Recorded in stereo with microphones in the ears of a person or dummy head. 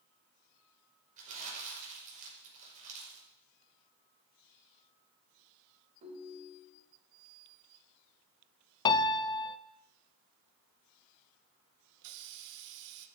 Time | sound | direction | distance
1.2 | crumpling | 45° right (ahead or behind) | 5 m
6.0 | a ringtone | 30° right (ahead or behind) | 3 m
8.8 | a piano | 25° left (ahead or behind) | 0.6 m
12.0 | a hiss | 60° right (ahead or behind) | 1.1 m